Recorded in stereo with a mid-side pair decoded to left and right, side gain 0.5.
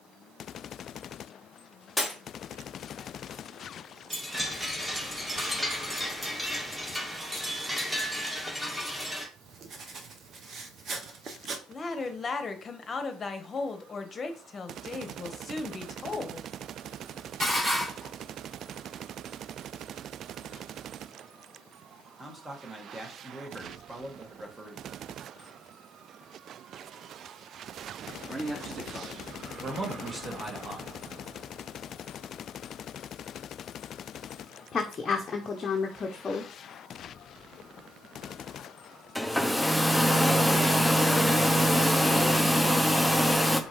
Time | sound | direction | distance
2.0 | breaking glass | 10° left | 2 m
4.1 | a chime | 5° right | 1.8 m
9.3 | writing | 45° right | 0.8 m
11.7 | a woman speaking | 35° left | 1.0 m
17.4 | dishes clattering | 5° right | 1.9 m
22.2 | a man speaking | 20° right | 1.5 m
28.3 | a man speaking | 20° right | 2.5 m
29.6 | a man speaking | 30° right | 1.6 m
34.7 | a woman speaking | 40° left | 0.7 m
39.1 | a hair dryer | 5° left | 0.5 m